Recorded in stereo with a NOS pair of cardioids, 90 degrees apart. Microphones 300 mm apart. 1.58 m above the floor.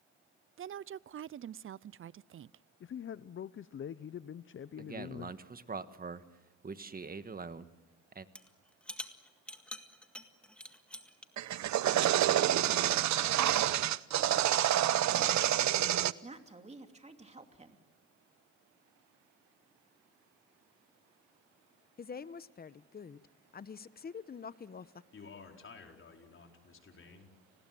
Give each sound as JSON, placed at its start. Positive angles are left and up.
{"t": 0.6, "sound": "a woman speaking", "azimuth_deg": -40, "distance_m": 0.6}
{"t": 2.8, "sound": "a man speaking", "azimuth_deg": 40, "distance_m": 0.6}
{"t": 4.8, "sound": "a man speaking", "azimuth_deg": -30, "distance_m": 1.4}
{"t": 8.3, "sound": "a rattle", "azimuth_deg": 5, "distance_m": 1.8}
{"t": 11.4, "sound": "a drill", "azimuth_deg": -65, "distance_m": 0.8}
{"t": 16.2, "sound": "a woman speaking", "azimuth_deg": -20, "distance_m": 3.0}
{"t": 22.0, "sound": "a woman speaking", "azimuth_deg": 30, "distance_m": 0.9}
{"t": 25.1, "sound": "a man speaking", "azimuth_deg": 40, "distance_m": 4.5}